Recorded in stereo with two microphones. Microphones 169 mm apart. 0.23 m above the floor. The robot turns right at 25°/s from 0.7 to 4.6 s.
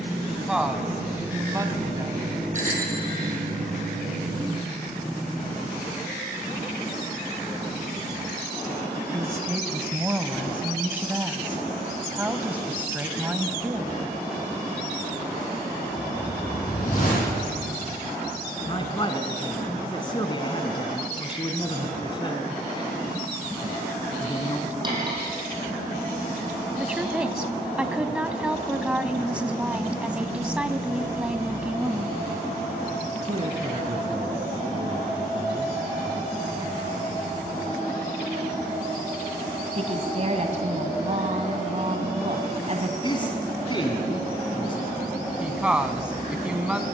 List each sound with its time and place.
0.3 s a woman speaking: 175° right, 1.9 m; by 2.4 s 130° right, 1.9 m
2.5 s a bicycle bell: 45° right (ahead or behind), 6 m; by 3.2 s 60° right (ahead or behind), 6 m
9.1 s a woman speaking: 10° right (ahead or behind), 1.3 m
15.9 s a whoosh: 55° left (ahead or behind), 9.5 m
18.7 s a man speaking: 30° left (ahead or behind), 1.8 m
24.8 s cutlery clinking: 25° right (ahead or behind), 6 m
26.8 s a woman speaking: 5° right (ahead or behind), 1.3 m
33.2 s a man speaking: 40° right (ahead or behind), 2.5 m
39.8 s a woman speaking: 40° right (ahead or behind), 1.5 m
43.0 s a man speaking: 30° left (ahead or behind), 2.5 m
45.4 s a woman speaking: 5° right (ahead or behind), 1.6 m